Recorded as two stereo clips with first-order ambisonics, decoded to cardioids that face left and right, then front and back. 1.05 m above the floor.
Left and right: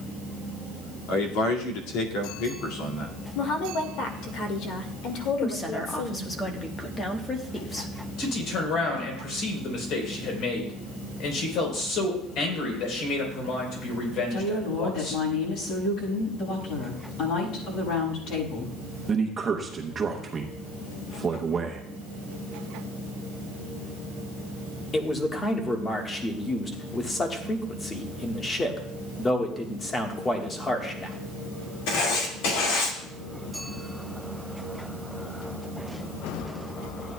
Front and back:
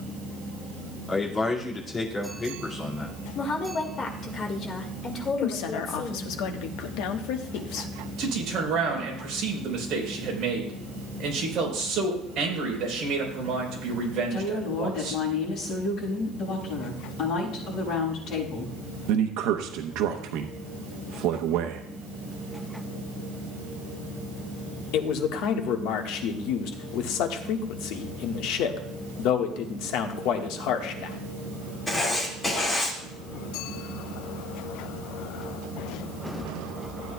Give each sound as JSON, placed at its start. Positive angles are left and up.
{"t": 1.1, "sound": "a man speaking", "azimuth_deg": 70, "distance_m": 2.0}
{"t": 3.4, "sound": "a woman speaking", "azimuth_deg": 55, "distance_m": 1.6}
{"t": 5.4, "sound": "a woman speaking", "azimuth_deg": 15, "distance_m": 1.3}
{"t": 8.2, "sound": "a man speaking", "azimuth_deg": 130, "distance_m": 4.0}
{"t": 14.3, "sound": "a woman speaking", "azimuth_deg": 55, "distance_m": 6.5}
{"t": 19.1, "sound": "a man speaking", "azimuth_deg": -160, "distance_m": 0.9}
{"t": 24.9, "sound": "a man speaking", "azimuth_deg": 15, "distance_m": 1.3}
{"t": 31.9, "sound": "writing", "azimuth_deg": 80, "distance_m": 2.0}